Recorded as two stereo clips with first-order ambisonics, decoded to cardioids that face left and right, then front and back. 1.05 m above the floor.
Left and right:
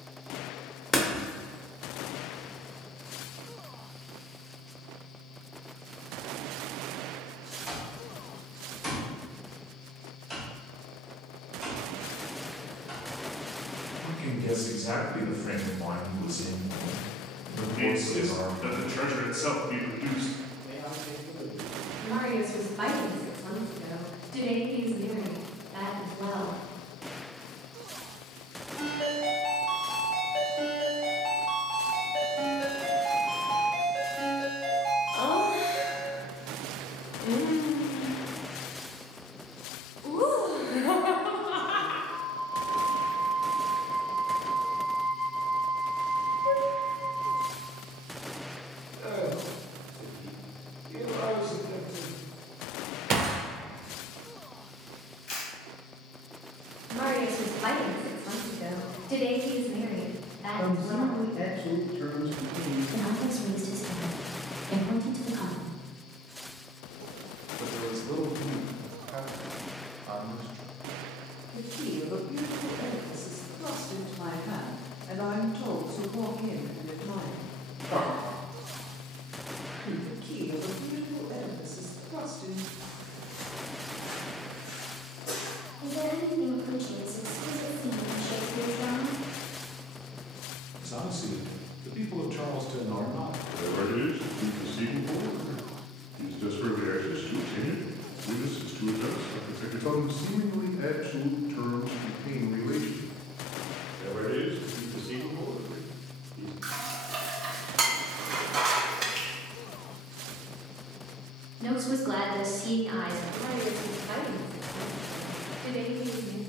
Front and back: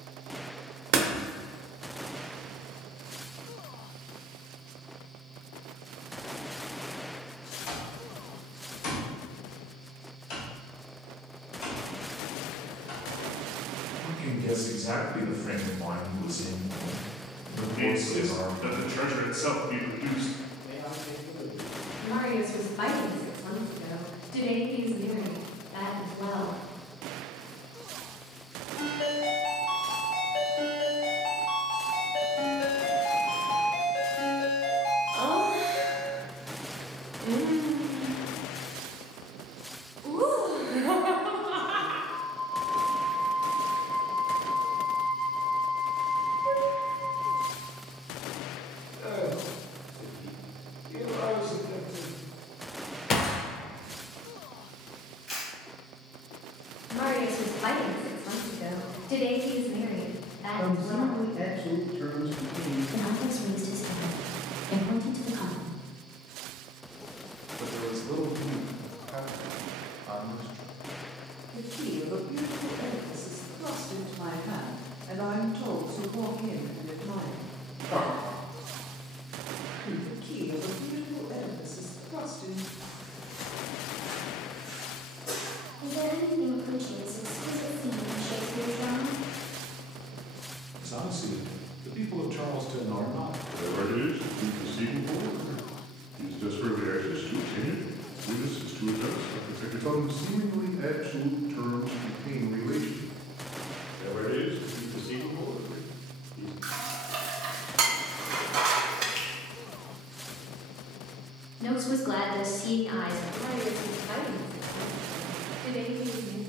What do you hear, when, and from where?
0.9 s a door slam: 165° left, 0.8 m
7.7 s an alarm clock: 5° left, 1.3 m
14.0 s a man speaking: 85° left, 1.7 m
17.8 s a man speaking: 50° left, 1.9 m
20.6 s a man speaking: 30° left, 1.8 m
22.0 s a woman speaking: 15° right, 1.0 m
28.8 s a ringtone: 10° left, 1.2 m
35.1 s laughter: 115° left, 0.6 m
42.1 s a flute: 5° left, 1.2 m
46.5 s a flute: 105° left, 0.7 m
49.0 s a man speaking: 15° right, 1.4 m
53.1 s a gunshot: 55° right, 0.7 m
55.3 s a camera shutter: 70° left, 1.3 m
56.9 s a woman speaking: 25° left, 0.8 m
60.6 s a man speaking: 65° left, 0.6 m
62.9 s a woman speaking: 5° right, 0.7 m
67.6 s a man speaking: 130° right, 0.6 m
71.5 s a woman speaking: 130° left, 0.7 m
77.9 s laughter: 60° left, 1.9 m
80.0 s a woman speaking: 45° right, 1.3 m
82.8 s footsteps: 100° left, 1.7 m; by 85.6 s 45° left, 3 m
85.8 s a woman speaking: 135° left, 1.0 m
90.8 s a man speaking: 150° left, 0.7 m
93.5 s a man speaking: 130° left, 1.2 m
99.8 s a man speaking: 110° left, 0.7 m
104.0 s a man speaking: 20° right, 1.1 m
106.6 s dishes clattering: 150° right, 0.5 m
109.2 s a finger snap: 25° left, 0.8 m
111.6 s a woman speaking: 25° right, 0.9 m
113.3 s a woman speaking: 95° right, 0.5 m